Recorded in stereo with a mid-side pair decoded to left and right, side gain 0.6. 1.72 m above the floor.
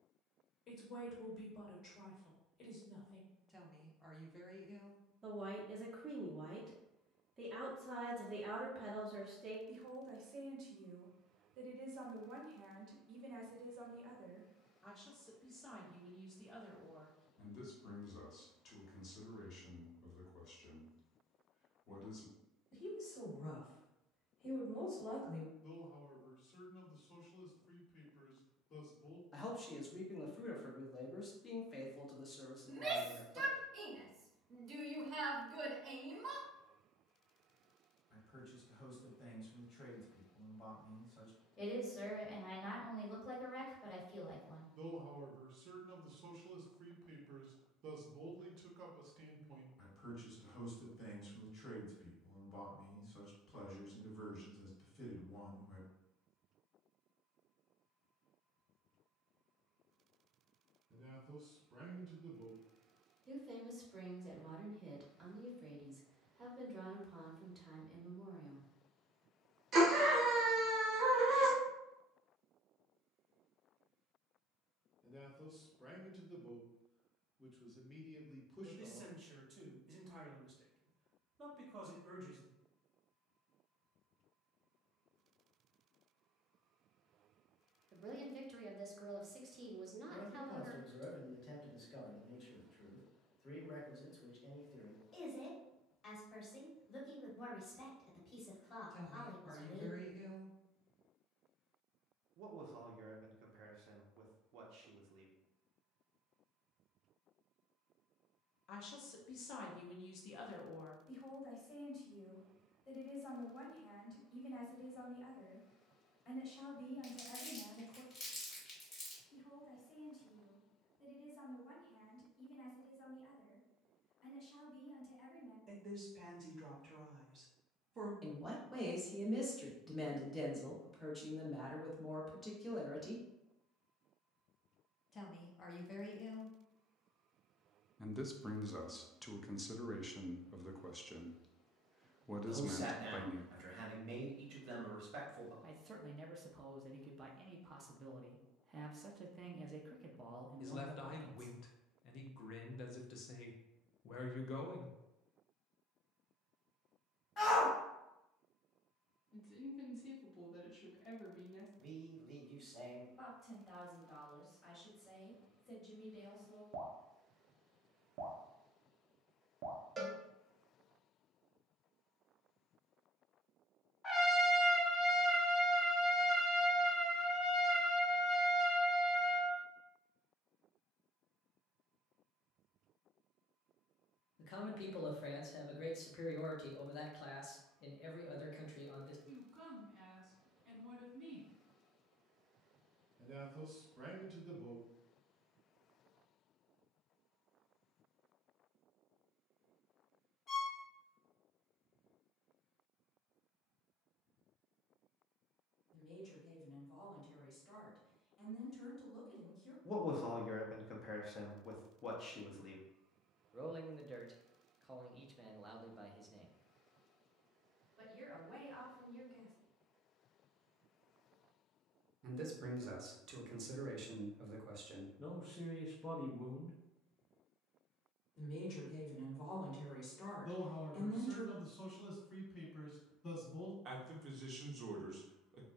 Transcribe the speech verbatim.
Its weight will be but a trifle. It is nothing. Tell me, are you very ill? The white is a creamy white. The outsides of the outer petals are staked. Behold, I say unto you, that it is on the one hand, even as it is on the other. I shall sit beside you and use the other oar. And this brings us to a consideration of the question, what is it? He was so rough. He would most likely... Though, however, certain of the socialist free papers, thus both... I hope she is reaping the fruit of her good labors, being faithful to the service of the Mister Enos, do you have good aim? I purchased a host of things from the tradespeople and bought me such... It is, sir, and I not only look like a wreck, but I feel like one. Though, however, certain of the socialist free papers thus boldly took up a standpoint... I purchased a host of things from the tradespeople and bought me such pleasures and diversions as befitted one who had... And Athos sprang into the boat. Two famous springs at Modern Hit on the Euphrates have been drawn upon from time immemorial. And Athos sprang into the boat, which was immediately pushed off. This censure, too, is entirely mistaken. Not because it urges... The brilliant victory of this girl of sixteen was not, however... to observe in an attempt to discover the nature of truth, three requisites which any theory... Is it? Asked Percy, looking with more respect at the piece of cloth Holly was Are you reading. Very ill? What was all Europe in comparison with what she was leaving? I shall sit beside you and use the other oar. Behold, I say unto you, that it is on the one hand, even as it is on the other, and it shall be unto every man according... Behold, I say unto you, that it is on the one hand, even as it is on the other, and it shall be unto every man... At this, Pansy dropped her eyes. For in what way is he a mystery? Demanded Denzil, approaching the matter with more particularity. Tell me, are you very ill? And this brings us to a consideration of the question, what is meant by name? After having made each of them a respectful... I certainly never supposed that he could by any possibility have such a thing as a cricket ball in his left eye winked, and he grinned as if to say, where are you going? Ah! It's inconceivable that it should ever be necessary. We leave you say... About ten thousand dollars, I should say, said Jimmy Dale slowly. The common people of France have a great superiority over that class in every other country on this... You come, ask, and what of me? And Athos sprang into the boat. The Major gave an involuntary start, and then turned to look at him curiously. What was all Europe in comparison with what she was leaving? Rolling in the dirt, calling each man loudly by his name. But you're away off from your guess. And this brings us to a consideration of the question. No serious body wound. The Major gave an involuntary start. Though, however, and then certain of the socialist free papers, thus both... At the physician's orders,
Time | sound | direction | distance
0.7 | a woman speaking | 40° left | 1.3 m
3.5 | a woman speaking | 10° left | 0.9 m
5.2 | a woman speaking | 20° right | 0.8 m
9.7 | a woman speaking | 70° right | 0.7 m
14.8 | a woman speaking | 15° left | 1.1 m
17.4 | a man speaking | 55° left | 1.1 m
22.7 | a woman speaking | 40° left | 1.4 m
25.6 | a man speaking | 50° left | 1.1 m
29.3 | a man speaking | 25° left | 0.8 m
32.7 | a shout | 45° right | 0.9 m
38.1 | a man speaking | 45° left | 1.4 m
41.6 | a woman speaking | 35° left | 1.3 m
44.8 | a man speaking | 60° right | 0.7 m
49.8 | a man speaking | 45° left | 1.4 m
60.9 | a man speaking | 35° right | 1.4 m
63.3 | a woman speaking | 25° right | 1.1 m
69.7 | a scream | 50° right | 1.1 m
75.0 | a man speaking | 5° left | 0.9 m
78.6 | a man speaking | 45° right | 1.0 m
87.9 | a woman speaking | 40° right | 0.8 m
90.1 | a man speaking | 45° left | 1.2 m
95.1 | a woman speaking | 40° left | 1.3 m
98.9 | a woman speaking | 35° left | 1.3 m
102.4 | a man speaking | 65° right | 0.6 m
108.7 | a woman speaking | 65° left | 0.7 m
111.1 | a woman speaking | 40° left | 1.4 m
117.0 | crumpling | 35° left | 1.3 m
119.3 | a woman speaking | 50° left | 1.4 m
125.7 | a woman speaking | 45° right | 0.9 m
128.2 | a woman speaking | 10° left | 1.1 m
135.1 | a woman speaking | 35° left | 0.8 m
138.0 | a man speaking | 5° left | 0.5 m
142.5 | a man speaking | 65° right | 0.8 m
145.6 | a man speaking | 30° right | 0.6 m
150.6 | a man speaking | 60° left | 0.6 m
157.4 | a shout | 40° left | 1.5 m
159.3 | a woman speaking | 20° left | 0.9 m
161.8 | a man speaking | 35° right | 1.3 m
163.2 | a woman speaking | 25° left | 1.2 m
166.7 | dripping | 70° right | 0.5 m
170.0 | a cowbell | 30° right | 0.7 m
174.0 | a trumpet | 20° left | 0.9 m
184.4 | a man speaking | 65° left | 0.7 m
189.3 | a woman speaking | 35° right | 1.4 m
193.2 | a man speaking | 40° right | 1.2 m
200.5 | a violin | 30° left | 1.2 m
205.9 | a woman speaking | 30° left | 1.2 m
209.8 | a man speaking | 35° left | 0.8 m
213.5 | a man speaking | 15° right | 0.6 m
218.0 | a woman speaking | 40° right | 1.3 m
222.2 | a man speaking | 55° right | 0.7 m
225.2 | a man speaking | 25° left | 0.7 m
228.4 | a woman speaking | 45° left | 1.1 m
230.4 | a man speaking | 40° left | 1.5 m
233.8 | a man speaking | 45° right | 0.7 m